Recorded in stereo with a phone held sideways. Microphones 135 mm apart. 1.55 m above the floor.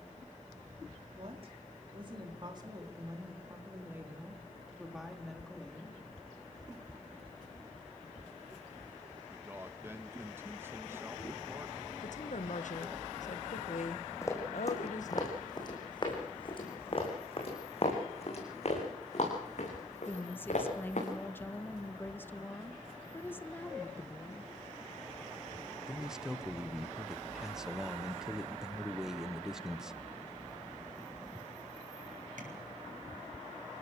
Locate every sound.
1.2 s a woman speaking: 45° right (ahead or behind), 4 m; by 6.0 s 10° left (ahead or behind), 3.5 m
6.6 s footsteps: 30° right (ahead or behind), 2.5 m; by 9.2 s 65° right (ahead or behind), 4 m
9.3 s a man speaking: 15° right (ahead or behind), 1.5 m
12.0 s a woman speaking: 65° left (ahead or behind), 1.7 m
14.2 s running footsteps: 20° left (ahead or behind), 6 m; by 21.1 s 65° left (ahead or behind), 9.5 m
20.1 s a woman speaking: 15° left (ahead or behind), 1.5 m
25.9 s a man speaking: 5° right (ahead or behind), 1.0 m
32.4 s tapping: 80° right, 6 m